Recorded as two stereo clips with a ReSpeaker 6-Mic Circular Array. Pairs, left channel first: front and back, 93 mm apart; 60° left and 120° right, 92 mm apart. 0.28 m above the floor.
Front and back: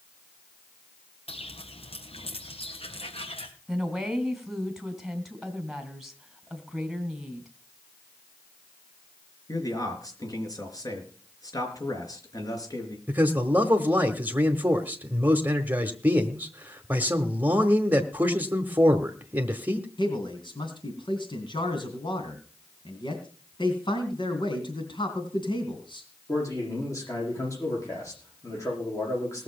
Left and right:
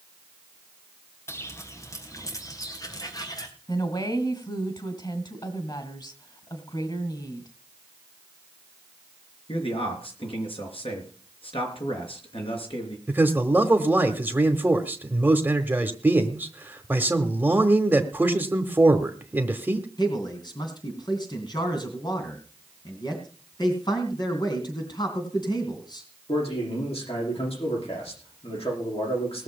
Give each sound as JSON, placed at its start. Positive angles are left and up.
{"t": 1.3, "sound": "footsteps", "azimuth_deg": -5, "distance_m": 1.5}
{"t": 3.7, "sound": "a woman speaking", "azimuth_deg": 95, "distance_m": 2.5}
{"t": 9.5, "sound": "a man speaking", "azimuth_deg": 50, "distance_m": 4.5}
{"t": 13.1, "sound": "a man speaking", "azimuth_deg": -155, "distance_m": 1.3}
{"t": 20.0, "sound": "a man speaking", "azimuth_deg": 25, "distance_m": 3.0}
{"t": 26.3, "sound": "a man speaking", "azimuth_deg": 60, "distance_m": 10.0}